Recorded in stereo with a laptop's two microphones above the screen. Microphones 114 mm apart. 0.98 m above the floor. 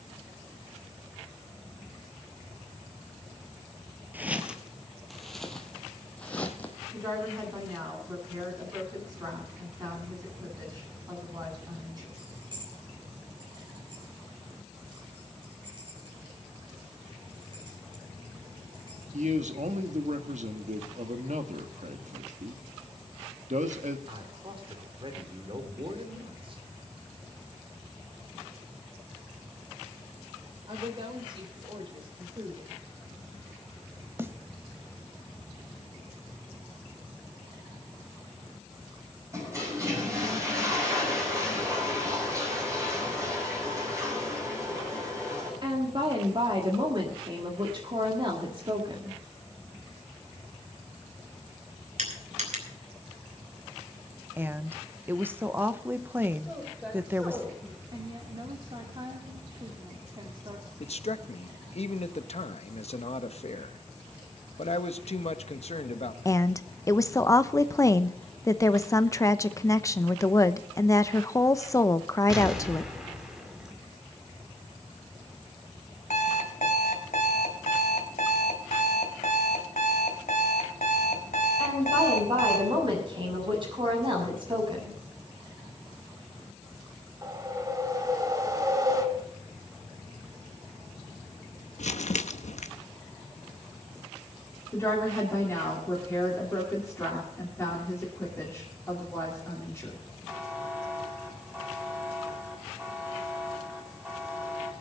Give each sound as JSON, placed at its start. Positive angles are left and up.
{"t": 4.1, "sound": "footsteps", "side_deg": -15, "distance_m": 1.2}
{"t": 6.9, "sound": "a woman speaking", "side_deg": -30, "distance_m": 7.0}
{"t": 12.2, "sound": "keys jangling", "side_deg": -40, "distance_m": 6.0}
{"t": 19.1, "sound": "a man speaking", "side_deg": -75, "distance_m": 1.5}
{"t": 24.1, "sound": "a man speaking", "side_deg": -45, "distance_m": 2.5}
{"t": 30.7, "sound": "a woman speaking", "side_deg": -40, "distance_m": 4.5}
{"t": 34.2, "sound": "a snare drum", "side_deg": -20, "distance_m": 1.0}
{"t": 39.3, "sound": "a toilet flushing", "side_deg": -25, "distance_m": 6.5}
{"t": 45.6, "sound": "a woman speaking", "side_deg": -40, "distance_m": 1.8}
{"t": 52.0, "sound": "crushing", "side_deg": -75, "distance_m": 4.0}
{"t": 54.4, "sound": "a woman speaking", "side_deg": -15, "distance_m": 0.9}
{"t": 56.5, "sound": "a woman speaking", "side_deg": -10, "distance_m": 5.5}
{"t": 57.9, "sound": "a woman speaking", "side_deg": -40, "distance_m": 2.5}
{"t": 60.8, "sound": "a man speaking", "side_deg": 60, "distance_m": 0.9}
{"t": 66.2, "sound": "a woman speaking", "side_deg": 25, "distance_m": 0.8}
{"t": 72.3, "sound": "an explosion", "side_deg": -5, "distance_m": 1.7}
{"t": 76.1, "sound": "an alarm clock", "side_deg": 75, "distance_m": 2.0}
{"t": 81.6, "sound": "a woman speaking", "side_deg": -45, "distance_m": 6.5}
{"t": 87.2, "sound": "a whoosh", "side_deg": -30, "distance_m": 1.1}
{"t": 91.8, "sound": "crumpling", "side_deg": 75, "distance_m": 0.8}
{"t": 94.7, "sound": "a woman speaking", "side_deg": 20, "distance_m": 3.0}
{"t": 100.3, "sound": "a buzzer", "side_deg": -15, "distance_m": 5.5}